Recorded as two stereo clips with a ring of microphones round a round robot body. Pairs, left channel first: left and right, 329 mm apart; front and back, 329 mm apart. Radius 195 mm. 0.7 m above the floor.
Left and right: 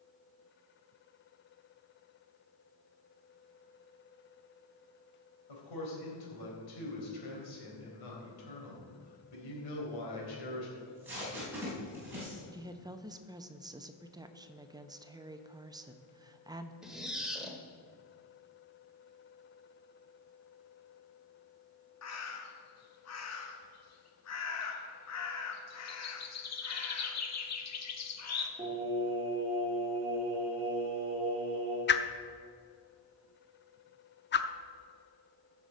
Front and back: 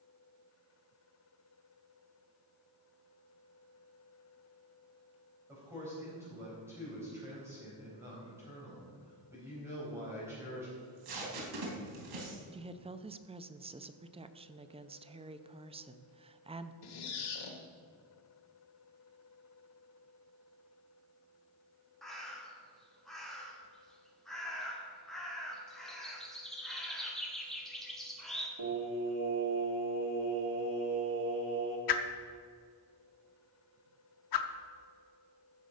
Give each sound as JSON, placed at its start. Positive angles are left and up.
{"t": 5.5, "sound": "a man speaking", "azimuth_deg": 95, "distance_m": 4.0}
{"t": 10.8, "sound": "tape being pulled", "azimuth_deg": -175, "distance_m": 3.5}
{"t": 12.5, "sound": "a woman speaking", "azimuth_deg": -145, "distance_m": 0.6}
{"t": 16.8, "sound": "a squeak", "azimuth_deg": 0, "distance_m": 1.6}
{"t": 22.0, "sound": "a bird", "azimuth_deg": 90, "distance_m": 1.4}
{"t": 28.6, "sound": "singing", "azimuth_deg": -165, "distance_m": 2.5}
{"t": 31.9, "sound": "a whoosh", "azimuth_deg": 30, "distance_m": 0.8}